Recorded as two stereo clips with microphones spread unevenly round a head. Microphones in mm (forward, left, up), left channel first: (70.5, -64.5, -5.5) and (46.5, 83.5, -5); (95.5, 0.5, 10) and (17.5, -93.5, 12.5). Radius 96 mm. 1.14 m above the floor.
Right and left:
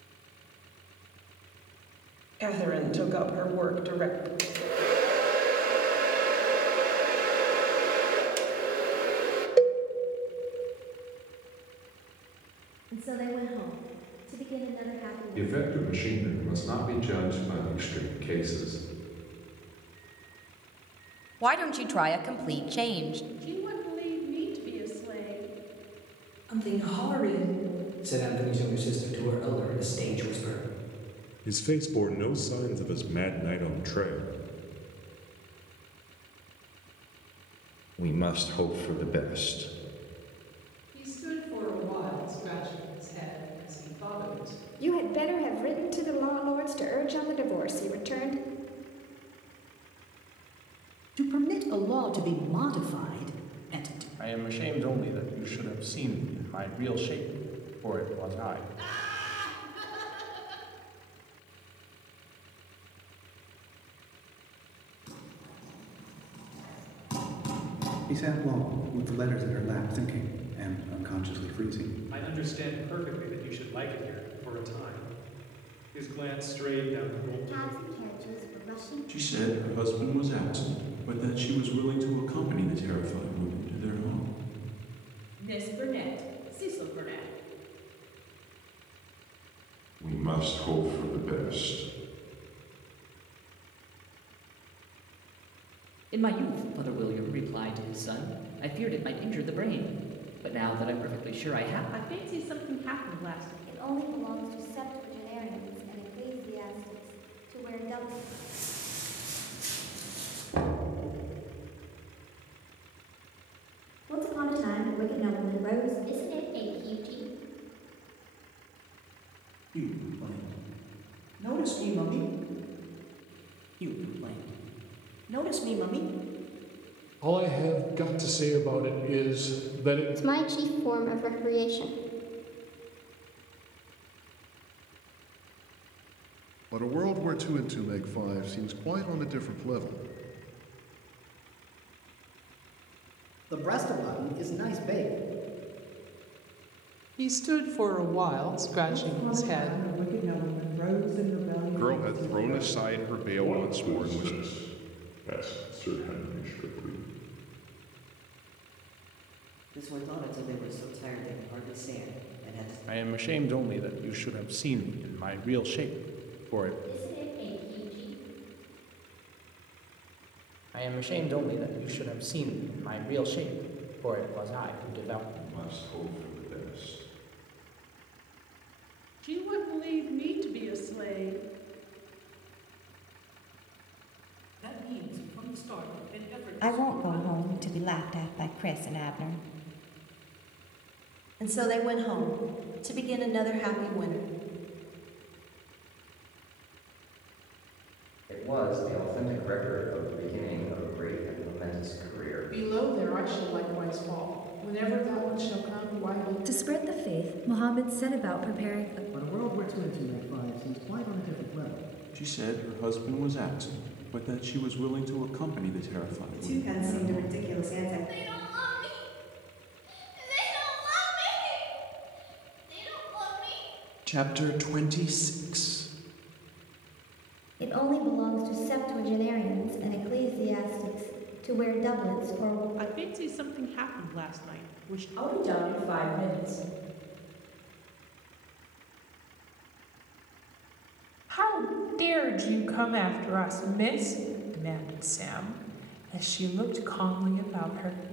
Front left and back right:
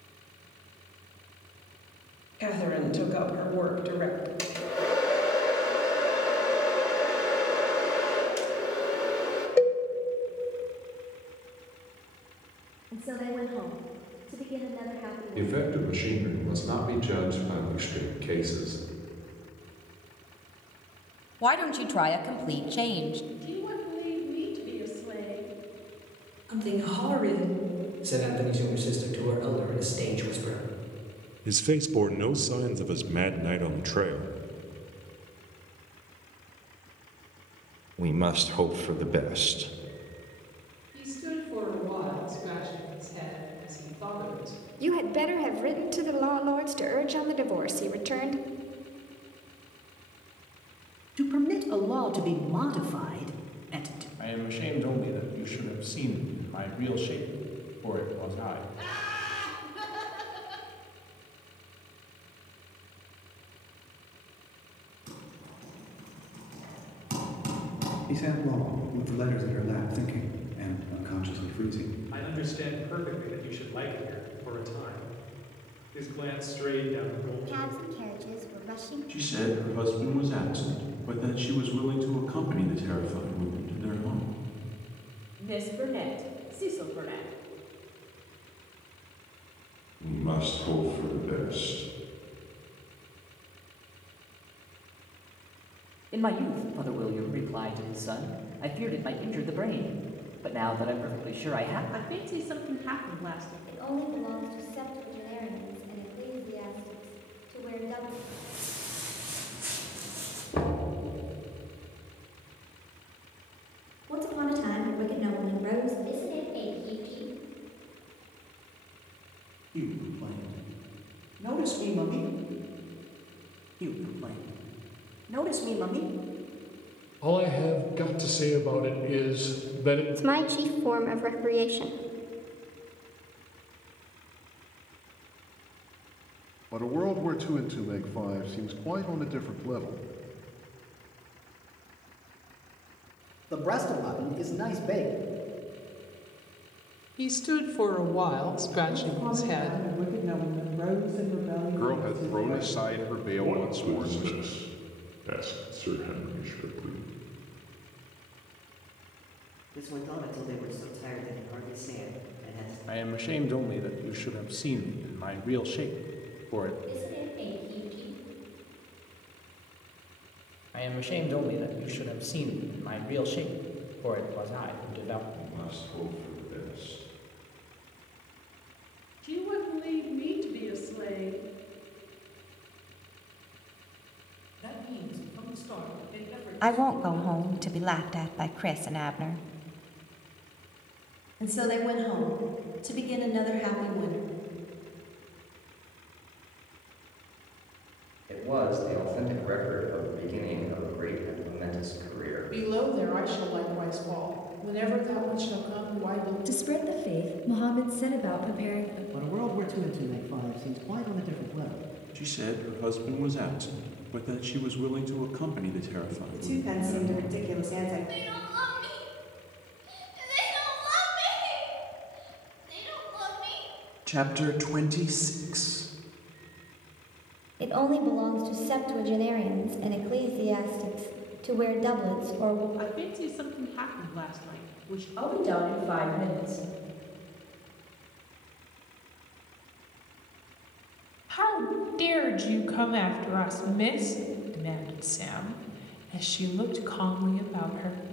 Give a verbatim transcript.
Catherine took up her work directly. And so they went home to begin another happy life. The effect of machinery must not be judged by the extreme cases. Why don't you try a complete change? Do you want to leave me to be a slave? Something horrid, said Anthony's younger sister to her elder in a stage whisper. His face bore no signs of his mad night on the trail. We must hope for the best. He stood for a while, scratching his head as he thought of it. You had better have written to the law lords to urge on the divorce, he returned. To permit a law to be modified and... I am ashamed only that you should have seen my real shape, for it was I. He sat long, with the letters in her lap, thinking, and unconsciously freezing. I understand perfectly that you should like it here, for a time. His glance strayed down the road. Cabs and carriages were rushing. She said her husband was absent, but that she was willing to accompany the terrified woman to their home. Miss Burnett, Cecil Burnett. We must hope for the best. In my youth, Father William replied to his son, I feared it might injure the brain. But now that I'm perfectly sure I have... I fancy something happened last week. It only belongs to septuagenarians and ecclesiastics to wear double... Once upon a time, a wicked nobleman rose. Isn't it a beauty? Hugh complained. Notice me, Mummy. Hugh complained. Notice me, Mummy. All I have got to say about it is that it... It's my chief form of recreation. But a world where two and two make five seems quite on a different level. The breast of mutton is nice baked. He stood for a while, scratching his head. The girl had thrown aside her veil once more. Asked Sir Henry strictly. This went on until they were so tired they could hardly stand, and had to... I am ashamed only that you should have seen me in my real shape, for it... Isn't it a beauty? I am ashamed only that you should have seen me in my real shape, for it was I who developed... We must hope for the best. Do you want to leave me to be a slave? That means from the start they never... I won't go home to be laughed at by Chris and Abner. And so they went home to begin another happy winter. It was the authentic record of the beginning of a great and momentous career. Below there I shall likewise fall. Whenever that one shall come, who I will... To spread the faith, Muhammad set about preparing... A... But a world where two and two make five seems quite on a different level. She said her husband was absent, but that she was willing to accompany the terrified woman. The two men seemed a ridiculous answer. They don't love me! They don't love me! They don't love me! Chapter twenty-six. It only belongs to septuagenarians and ecclesiastics to wear doublets or... I fancy something happened last night, which I'll be down in five minutes. How dared you come after us, miss? Demanded Sam, as she looked calmly about her.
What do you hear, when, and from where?
2.4 s a woman speaking: 45° left, 1.9 m
4.4 s a hair dryer: 125° left, 0.7 m
9.6 s a cowbell: 5° left, 0.9 m
12.9 s a woman speaking: 150° left, 0.9 m
15.3 s a man speaking: 175° right, 2 m
21.4 s a woman speaking: 10° left, 0.8 m
23.4 s a woman speaking: 75° left, 2.5 m
26.5 s a man speaking: 170° right, 2.5 m
31.4 s a man speaking: 125° right, 0.5 m
38.0 s a man speaking: 120° right, 0.6 m
40.9 s a woman speaking: 170° left, 4 m
44.8 s a woman speaking: 135° right, 0.7 m
51.2 s a man speaking: 150° left, 0.8 m
54.2 s a man speaking: 40° left, 1.6 m
58.8 s laughter: 110° left, 3 m
65.1 s typing on a keyboard: 155° right, 4 m
68.1 s a man speaking: 35° left, 3 m
72.1 s a man speaking: 80° left, 3 m
77.5 s a woman speaking: 130° right, 1.3 m
79.1 s a man speaking: 130° left, 1.8 m
85.4 s a woman speaking: 155° left, 1.9 m
90.0 s a man speaking: 40° left, 2.5 m
96.1 s a man speaking: 150° left, 0.9 m
101.9 s a woman speaking: 175° left, 0.7 m
103.7 s a woman speaking: 65° left, 2.5 m
108.1 s footsteps: 135° left, 3 m; by 110.4 s 155° left, 1.9 m
110.5 s knocking: 100° left, 2.0 m
114.1 s a woman speaking: 160° right, 2.5 m
116.0 s a woman speaking: 80° left, 1.9 m
119.7 s a man speaking: 170° left, 2 m
123.8 s a man speaking: 155° left, 1.1 m
127.2 s a man speaking: 35° left, 0.8 m
130.1 s a woman speaking: 85° right, 0.6 m
136.7 s a man speaking: 135° left, 0.5 m
143.5 s a man speaking: 115° left, 1.9 m
147.2 s a woman speaking: 45° left, 0.7 m
148.9 s a woman speaking: 155° left, 0.8 m
151.8 s a man speaking: 100° left, 0.6 m
153.3 s a man speaking: 150° right, 0.7 m
159.8 s a man speaking: 75° left, 1.2 m
162.9 s a man speaking: 90° left, 0.6 m
166.9 s a woman speaking: 160° right, 4.5 m
170.7 s a man speaking: 40° left, 1.2 m
175.3 s a man speaking: 65° left, 4 m
179.2 s a woman speaking: 75° left, 1.3 m
184.6 s a man speaking: 70° left, 3 m
186.6 s a woman speaking: 40° right, 0.5 m
191.4 s a woman speaking: 45° left, 2.5 m
198.3 s a man speaking: 155° right, 3 m
202.5 s a woman speaking: 170° right, 2.5 m
206.4 s a woman speaking: 25° left, 1.5 m
209.1 s a man speaking: 105° right, 0.9 m
212.2 s a man speaking: 175° left, 0.7 m
216.3 s a woman speaking: 160° left, 2.5 m
218.1 s crying: straight behind, 1.8 m
224.1 s a woman speaking: 160° left, 0.7 m
227.6 s a woman speaking: 120° right, 0.9 m
232.8 s a woman speaking: 90° left, 0.6 m
235.2 s a woman speaking: 110° left, 4 m
241.3 s a woman speaking: 30° left, 1.1 m